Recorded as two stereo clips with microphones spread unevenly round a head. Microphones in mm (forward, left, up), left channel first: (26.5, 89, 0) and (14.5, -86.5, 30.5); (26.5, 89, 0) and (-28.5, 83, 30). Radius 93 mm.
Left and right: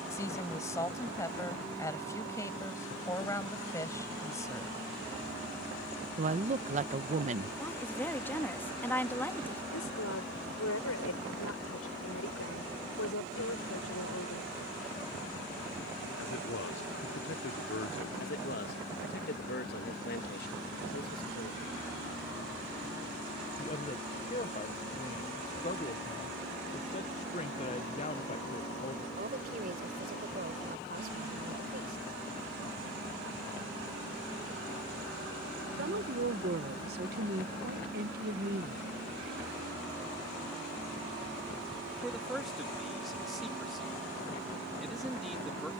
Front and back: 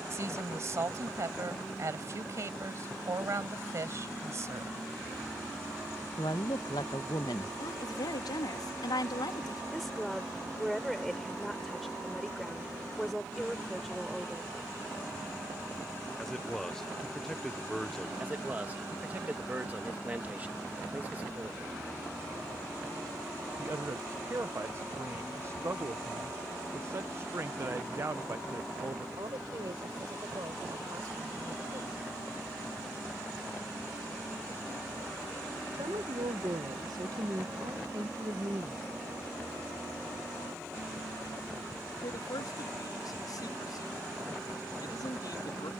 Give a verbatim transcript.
Season with salt and pepper, add a few capers, pour around the fish, and serve. Do I look like a woman? That is very generous, and I am delighted to this glove, wherever it has not touched the muddy ground, was of irreproachable odor. As it was, he protected the birds on As it was, he protected the birds on his plantation. This was his fortune. The other terrified scream struggled with him with such strength that I doubt if I could have told it. All the key needs are physical goals and some of your girls are to move far into the room. For the first of these, in secrecy, it is indeed the virtue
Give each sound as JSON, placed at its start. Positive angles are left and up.
{"t": 0.1, "sound": "a woman speaking", "azimuth_deg": 165}
{"t": 6.2, "sound": "a woman speaking", "azimuth_deg": -50}
{"t": 7.6, "sound": "a woman speaking", "azimuth_deg": 5}
{"t": 9.7, "sound": "a woman speaking", "azimuth_deg": 100}
{"t": 16.2, "sound": "a man speaking", "azimuth_deg": 85}
{"t": 18.2, "sound": "a man speaking", "azimuth_deg": 125}
{"t": 23.6, "sound": "a man speaking", "azimuth_deg": 145}
{"t": 29.2, "sound": "a woman speaking", "azimuth_deg": -135}
{"t": 35.8, "sound": "a woman speaking", "azimuth_deg": -135}
{"t": 42.0, "sound": "a man speaking", "azimuth_deg": -5}